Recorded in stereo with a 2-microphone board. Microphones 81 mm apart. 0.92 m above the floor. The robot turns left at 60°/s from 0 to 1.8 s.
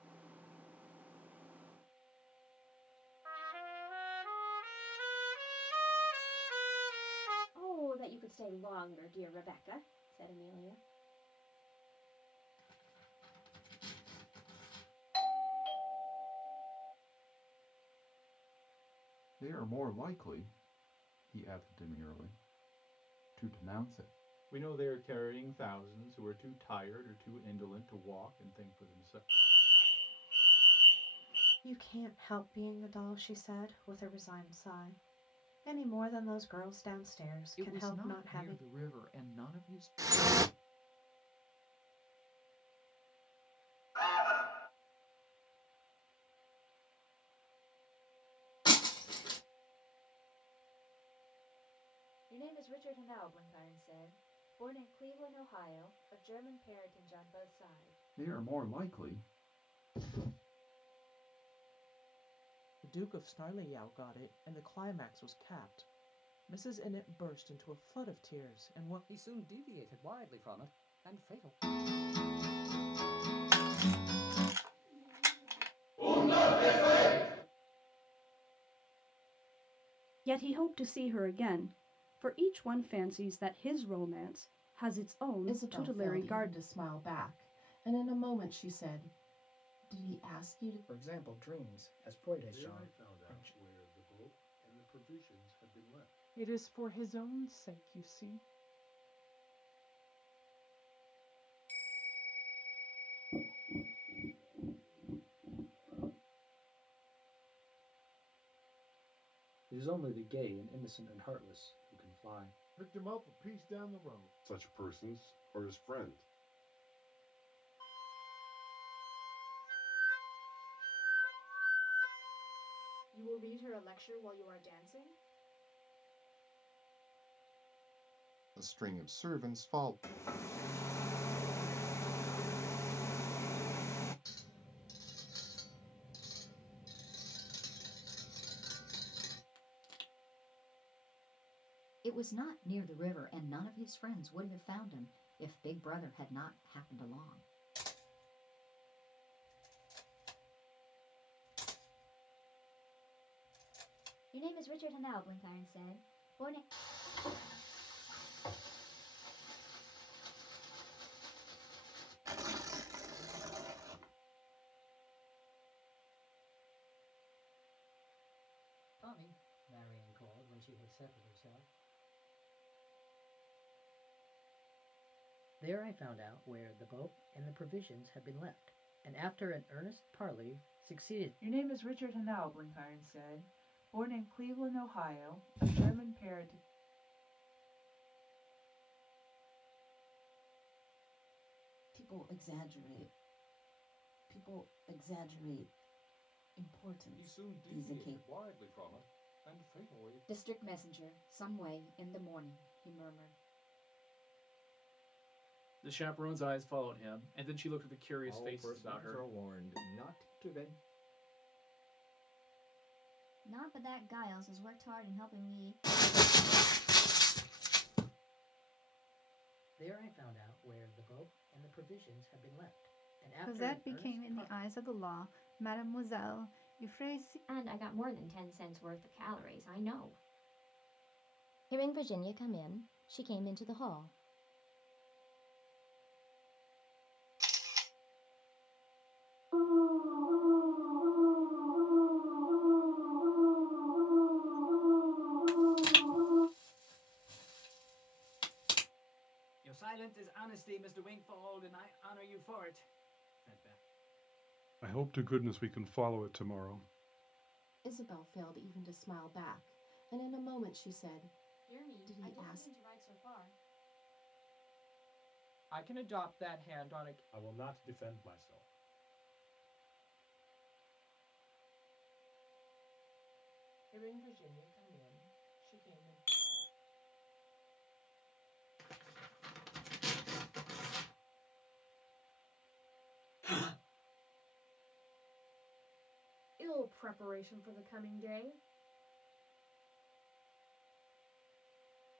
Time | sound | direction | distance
3.2 | a trumpet | 20° right (ahead or behind) | 1.7 m
7.5 | a woman speaking | 60° left (ahead or behind) | 2 m
12.6 | tearing paper | 85° left | 2 m
15.1 | a doorbell | 20° left (ahead or behind) | 0.9 m
19.4 | a man speaking | 40° left (ahead or behind) | 1.2 m
24.5 | a man speaking | 40° left (ahead or behind) | 1.2 m
29.3 | a fire alarm | 30° left (ahead or behind) | 1.3 m
31.6 | a woman speaking | 55° left (ahead or behind) | 1.5 m
37.6 | a woman speaking | 5° left (ahead or behind) | 0.7 m
40.0 | dripping | 45° right (ahead or behind) | 0.7 m
44.0 | an alarm | 50° left (ahead or behind) | 2 m
48.6 | breaking glass | 65° left (ahead or behind) | 1.4 m
52.3 | a woman speaking | 60° left (ahead or behind) | 2.5 m
58.2 | a man speaking | 35° left (ahead or behind) | 1.0 m
60.0 | a thud | 65° left (ahead or behind) | 1.0 m
62.8 | a woman speaking | 50° left (ahead or behind) | 0.6 m
69.1 | a man speaking | 40° right (ahead or behind) | 0.6 m
71.6 | a guitar | 60° left (ahead or behind) | 2.5 m
73.5 | a camera shutter | 35° right (ahead or behind) | 0.8 m
76.0 | a shout | 50° left (ahead or behind) | 1.9 m
80.3 | a woman speaking | 15° right (ahead or behind) | 0.6 m
85.5 | a woman speaking | 20° left (ahead or behind) | 1.7 m
90.9 | a man speaking | 30° left (ahead or behind) | 1.4 m
92.5 | a man speaking | 70° left (ahead or behind) | 1.9 m
96.4 | a woman speaking | 45° left (ahead or behind) | 0.9 m
101.7 | a bell | 20° left (ahead or behind) | 0.8 m
103.3 | tapping | 25° right (ahead or behind) | 1.6 m
109.7 | a man speaking | 75° right (ahead or behind) | 0.9 m
112.8 | a man speaking | 20° right (ahead or behind) | 0.9 m
114.5 | a man speaking | 75° left (ahead or behind) | 1.8 m
117.8 | a flute | 55° left (ahead or behind) | 1.4 m
123.1 | a woman speaking | 55° left (ahead or behind) | 2 m
128.6 | a man speaking | 50° right (ahead or behind) | 0.7 m
130.0 | a hair dryer | 35° left (ahead or behind) | 0.5 m
134.2 | a clink | 50° left (ahead or behind) | 2 m
139.6 | a pop | 60° left (ahead or behind) | 1.3 m
142.0 | a woman speaking | 70° left (ahead or behind) | 1.3 m
147.8 | a camera shutter | 60° left (ahead or behind) | 2.5 m
154.3 | a woman speaking | 65° left (ahead or behind) | 1.3 m
156.7 | frying | 65° left (ahead or behind) | 2.5 m
162.2 | tearing paper | 45° right (ahead or behind) | 0.6 m
169.0 | a man speaking | 60° left (ahead or behind) | 2.5 m
175.6 | a man speaking | 20° right (ahead or behind) | 0.6 m
181.4 | a woman speaking | 15° right (ahead or behind) | 2.0 m
185.6 | a thud | 15° right (ahead or behind) | 1.2 m
191.9 | a woman speaking | 70° left (ahead or behind) | 2 m
197.2 | a man speaking | 60° left (ahead or behind) | 1.7 m
200.3 | a woman speaking | 60° left (ahead or behind) | 1.9 m
205.8 | a man speaking | 5° right (ahead or behind) | 1.5 m
208.3 | a man speaking | 35° left (ahead or behind) | 0.9 m
209.8 | a guitar | 35° left (ahead or behind) | 1.5 m
213.4 | a woman speaking | 50° right (ahead or behind) | 1.3 m
215.8 | crumpling | 55° left (ahead or behind) | 0.6 m
219.8 | a man speaking | 25° left (ahead or behind) | 1.6 m
223.5 | a woman speaking | 30° left (ahead or behind) | 0.6 m
227.5 | a woman speaking | 10° right (ahead or behind) | 2.0 m
231.7 | a woman speaking | 60° left (ahead or behind) | 0.5 m
237.4 | a camera shutter | 45° right (ahead or behind) | 0.9 m
239.5 | an alarm | 85° right | 0.8 m
245.5 | a pop | 75° left (ahead or behind) | 2 m
249.6 | a man speaking | 10° left (ahead or behind) | 1.6 m
254.8 | a man speaking | 10° right (ahead or behind) | 0.5 m
257.8 | a woman speaking | 65° left (ahead or behind) | 1.3 m
261.7 | a woman speaking | 60° left (ahead or behind) | 1.8 m
265.7 | a woman speaking | 5° left (ahead or behind) | 0.9 m
267.3 | a man speaking | 45° left (ahead or behind) | 1.8 m
273.9 | a woman speaking | 60° left (ahead or behind) | 2.5 m
276.3 | a chime | 30° left (ahead or behind) | 1.3 m
278.8 | tearing paper | centre (ahead or behind) | 1.3 m
283.4 | a gasp | 30° left (ahead or behind) | 1.5 m
286.6 | a woman speaking | 25° right (ahead or behind) | 1.4 m